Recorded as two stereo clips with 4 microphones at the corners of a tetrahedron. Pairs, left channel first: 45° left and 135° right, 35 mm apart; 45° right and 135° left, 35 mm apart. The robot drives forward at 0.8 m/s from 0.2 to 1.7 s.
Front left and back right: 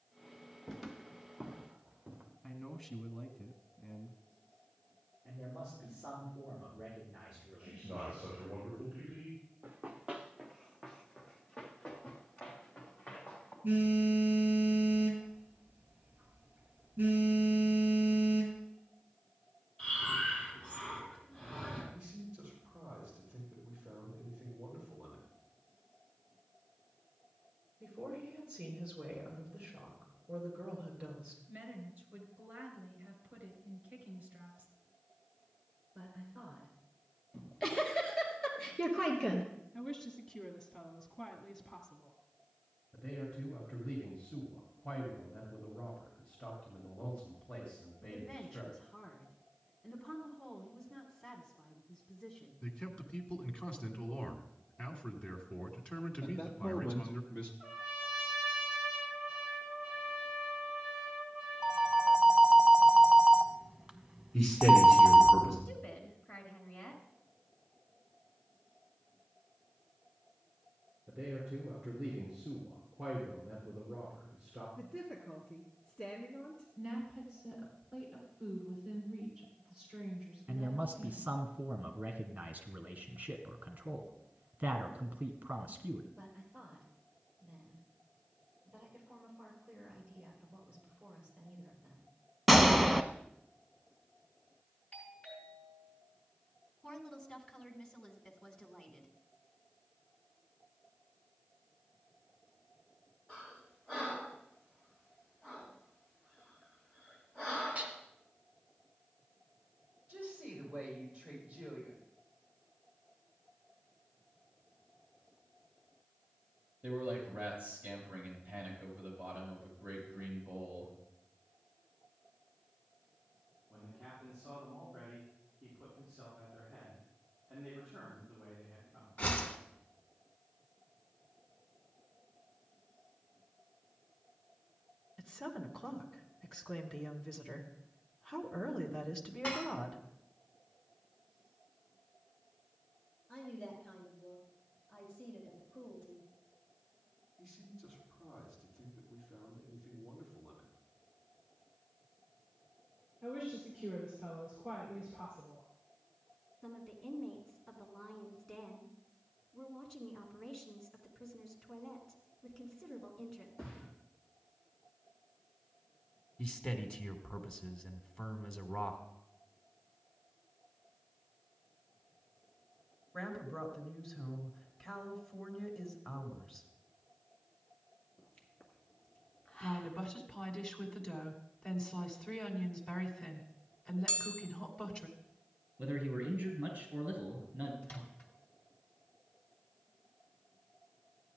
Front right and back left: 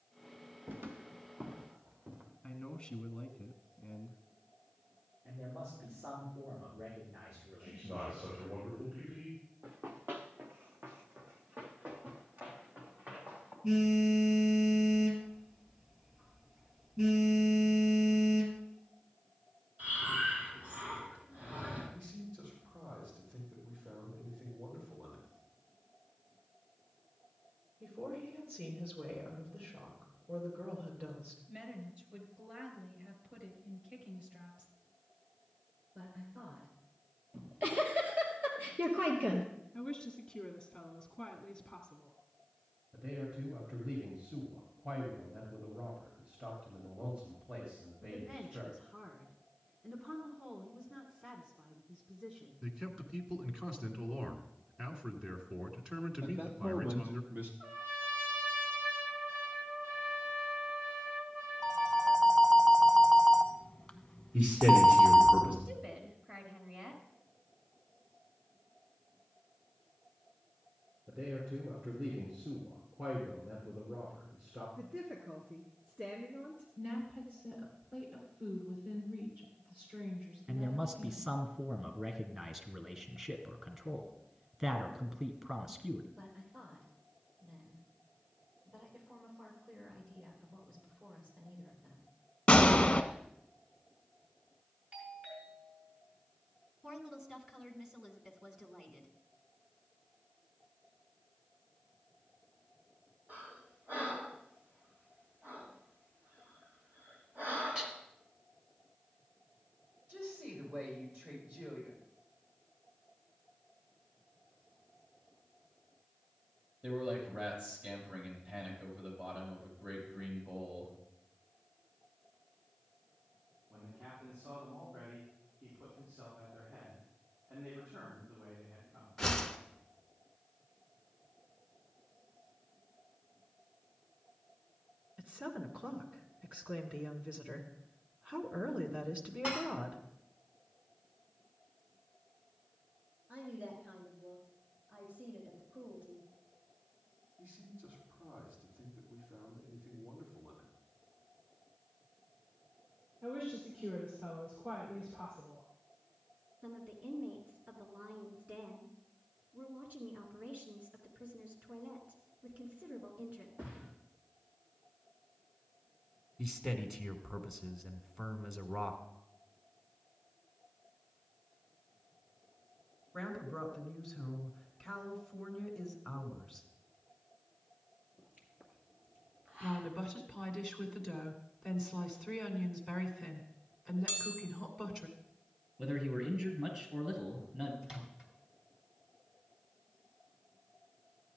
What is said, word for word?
I know she would like it, and She's not such a wonderful cutie. He seemed so surprised to think that we found anything wonderful in it. Before he had seen his way out of the shock, where the girl had dozed, Metternich would gladly have put it in kicking straps. But I thought... You're quite good. I wish to secure this fellow as quietly as possible. A day or two after leaving Suwa, Huairua met with a robber who stopped him in a lonesome place and bade him strength. The bench was hard, and upon the whole he was not satisfied with his position. They kept the people in constant alarm. Alfred, therefore, determined to At meet the pirates moment, on their... Mister Be steady to your purpose. Stupid, cried Henriette. A day or two after leaving Suwa, Huairua met with a robber who stopped... The difficulty, standing on... Nap had set a plate of food within reach of the strangers. And there must be some form of recognized relationship or control. That or complete promiscuity. But I thought, then, that I could form a far clearer idea of what was before us than either of them. Poor little stuff-colored Miss Elizabeth was delighted. Just see the way you treat Julia. They were like rats scampering in panic over the bottom of a great green bowl. When the captain saw them all ready, he put himself at their head, and they returned the way they had come. It's seven o'clock, exclaimed the young visitor. How early that is to be abroad. I knew that kind of look. I'd seen it at the cruelty. He seemed so surprised to think that we found anything wonderful in it. I wish to secure this fellow as quietly as possible. Some of the inmates of the Lion's Den were watching the operations of the prisoner's toilette with considerable interest. Be steady to your purposes and firm as a rock. Rampa brought the news home. California is ours. Line a buttered pie dish with the dough, then slice three onions very thin, and let cook in hot butter. Whether he were injured much or little, none...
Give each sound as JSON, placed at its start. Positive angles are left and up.
{"t": 0.7, "sound": "footsteps", "azimuth_deg": 130, "distance_m": 1.1}
{"t": 2.4, "sound": "a man speaking", "azimuth_deg": -30, "distance_m": 1.1}
{"t": 5.2, "sound": "a man speaking", "azimuth_deg": 150, "distance_m": 6.0}
{"t": 7.6, "sound": "a man speaking", "azimuth_deg": 170, "distance_m": 4.5}
{"t": 9.6, "sound": "running footsteps", "azimuth_deg": 180, "distance_m": 1.0}
{"t": 13.6, "sound": "a phone buzzing", "azimuth_deg": -165, "distance_m": 2.0}
{"t": 19.8, "sound": "breathing", "azimuth_deg": 105, "distance_m": 4.5}
{"t": 21.9, "sound": "a man speaking", "azimuth_deg": 160, "distance_m": 5.0}
{"t": 27.8, "sound": "a woman speaking", "azimuth_deg": 160, "distance_m": 4.0}
{"t": 31.5, "sound": "a woman speaking", "azimuth_deg": 180, "distance_m": 2.5}
{"t": 36.0, "sound": "a woman speaking", "azimuth_deg": 165, "distance_m": 3.0}
{"t": 37.3, "sound": "a giggle", "azimuth_deg": 120, "distance_m": 2.5}
{"t": 39.7, "sound": "a woman speaking", "azimuth_deg": -20, "distance_m": 1.5}
{"t": 42.9, "sound": "a man speaking", "azimuth_deg": 85, "distance_m": 2.5}
{"t": 48.0, "sound": "a woman speaking", "azimuth_deg": 115, "distance_m": 1.3}
{"t": 52.6, "sound": "a man speaking", "azimuth_deg": 80, "distance_m": 1.4}
{"t": 56.2, "sound": "a man speaking", "azimuth_deg": 110, "distance_m": 3.0}
{"t": 57.6, "sound": "a trumpet", "azimuth_deg": 160, "distance_m": 2.5}
{"t": 61.6, "sound": "a phone ringing", "azimuth_deg": -75, "distance_m": 0.8}
{"t": 64.3, "sound": "a man speaking", "azimuth_deg": 130, "distance_m": 2.5}
{"t": 65.7, "sound": "a woman speaking", "azimuth_deg": 80, "distance_m": 2.5}
{"t": 71.1, "sound": "a man speaking", "azimuth_deg": 155, "distance_m": 3.0}
{"t": 74.8, "sound": "a woman speaking", "azimuth_deg": 115, "distance_m": 1.6}
{"t": 76.8, "sound": "a woman speaking", "azimuth_deg": 155, "distance_m": 2.5}
{"t": 80.5, "sound": "a man speaking", "azimuth_deg": -160, "distance_m": 1.6}
{"t": 86.2, "sound": "a woman speaking", "azimuth_deg": 160, "distance_m": 4.5}
{"t": 92.5, "sound": "a gunshot", "azimuth_deg": -40, "distance_m": 0.8}
{"t": 94.9, "sound": "a doorbell", "azimuth_deg": 95, "distance_m": 5.0}
{"t": 96.8, "sound": "a woman speaking", "azimuth_deg": 80, "distance_m": 1.5}
{"t": 103.3, "sound": "breathing", "azimuth_deg": 120, "distance_m": 6.5}
{"t": 107.8, "sound": "dishes clattering", "azimuth_deg": -175, "distance_m": 1.4}
{"t": 110.1, "sound": "a woman speaking", "azimuth_deg": 165, "distance_m": 6.5}
{"t": 116.8, "sound": "a man speaking", "azimuth_deg": 175, "distance_m": 5.5}
{"t": 123.7, "sound": "a man speaking", "azimuth_deg": 140, "distance_m": 5.5}
{"t": 129.2, "sound": "a whoosh", "azimuth_deg": 30, "distance_m": 0.8}
{"t": 135.2, "sound": "a woman speaking", "azimuth_deg": 110, "distance_m": 1.4}
{"t": 139.4, "sound": "dishes clattering", "azimuth_deg": 95, "distance_m": 2.5}
{"t": 143.3, "sound": "a woman speaking", "azimuth_deg": 100, "distance_m": 5.0}
{"t": 147.4, "sound": "a man speaking", "azimuth_deg": 130, "distance_m": 6.0}
{"t": 153.2, "sound": "a woman speaking", "azimuth_deg": 160, "distance_m": 3.0}
{"t": 156.6, "sound": "a woman speaking", "azimuth_deg": 120, "distance_m": 1.9}
{"t": 163.6, "sound": "a thud", "azimuth_deg": 120, "distance_m": 5.5}
{"t": 166.4, "sound": "a man speaking", "azimuth_deg": 60, "distance_m": 1.1}
{"t": 173.1, "sound": "a woman speaking", "azimuth_deg": 40, "distance_m": 1.6}
{"t": 178.2, "sound": "a pop", "azimuth_deg": 100, "distance_m": 1.9}
{"t": 179.6, "sound": "a woman speaking", "azimuth_deg": 60, "distance_m": 1.7}
{"t": 184.1, "sound": "a chime", "azimuth_deg": 110, "distance_m": 1.7}
{"t": 185.8, "sound": "a man speaking", "azimuth_deg": -175, "distance_m": 3.0}
{"t": 187.8, "sound": "a microwave", "azimuth_deg": 75, "distance_m": 2.0}